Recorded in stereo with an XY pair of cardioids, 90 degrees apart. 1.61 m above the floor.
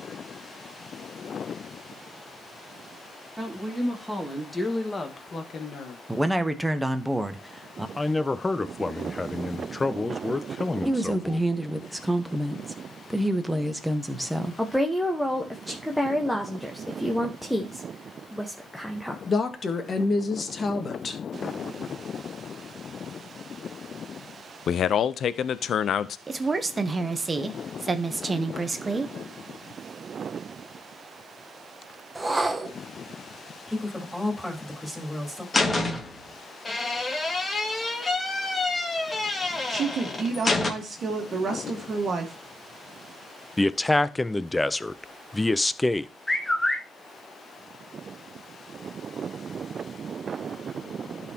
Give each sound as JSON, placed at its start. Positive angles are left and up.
{"t": 3.4, "sound": "a woman speaking", "azimuth_deg": -20, "distance_m": 3.0}
{"t": 6.1, "sound": "a man speaking", "azimuth_deg": -10, "distance_m": 1.0}
{"t": 8.0, "sound": "a man speaking", "azimuth_deg": 25, "distance_m": 0.9}
{"t": 10.8, "sound": "a woman speaking", "azimuth_deg": -10, "distance_m": 1.2}
{"t": 14.6, "sound": "a woman speaking", "azimuth_deg": 0, "distance_m": 1.1}
{"t": 19.3, "sound": "a woman speaking", "azimuth_deg": 40, "distance_m": 1.6}
{"t": 24.7, "sound": "a man speaking", "azimuth_deg": 65, "distance_m": 0.6}
{"t": 26.3, "sound": "a woman speaking", "azimuth_deg": -30, "distance_m": 0.9}
{"t": 32.1, "sound": "a whoosh", "azimuth_deg": -25, "distance_m": 1.1}
{"t": 33.7, "sound": "a woman speaking", "azimuth_deg": 10, "distance_m": 3.5}
{"t": 35.5, "sound": "a door slam", "azimuth_deg": 30, "distance_m": 1.8}
{"t": 39.7, "sound": "a woman speaking", "azimuth_deg": -55, "distance_m": 1.6}
{"t": 43.6, "sound": "a man speaking", "azimuth_deg": 15, "distance_m": 0.6}
{"t": 46.3, "sound": "a bird", "azimuth_deg": 15, "distance_m": 1.5}